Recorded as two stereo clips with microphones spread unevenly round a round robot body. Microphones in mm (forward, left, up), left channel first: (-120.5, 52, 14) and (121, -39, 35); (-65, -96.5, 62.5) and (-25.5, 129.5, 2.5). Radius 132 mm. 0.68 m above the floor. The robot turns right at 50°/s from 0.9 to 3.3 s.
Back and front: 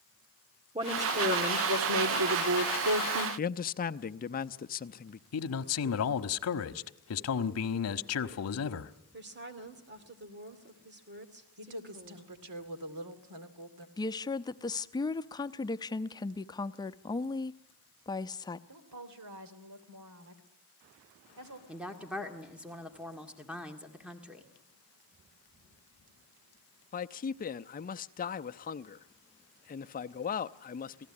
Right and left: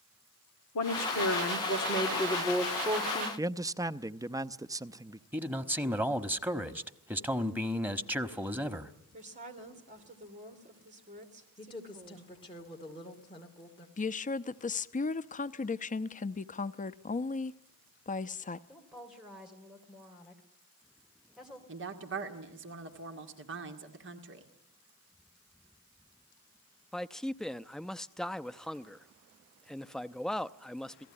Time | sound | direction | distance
0.8 | a woman speaking | 90° right | 2 m
3.4 | a man speaking | 130° left | 0.7 m
5.3 | a man speaking | 155° left | 1.3 m
9.1 | a woman speaking | 30° left | 3 m
11.6 | a woman speaking | 25° right | 2.5 m
14.0 | a woman speaking | 150° right | 0.7 m
18.7 | a woman speaking | 5° right | 3 m
21.7 | a woman speaking | 65° left | 1.9 m
26.9 | a man speaking | 150° left | 0.7 m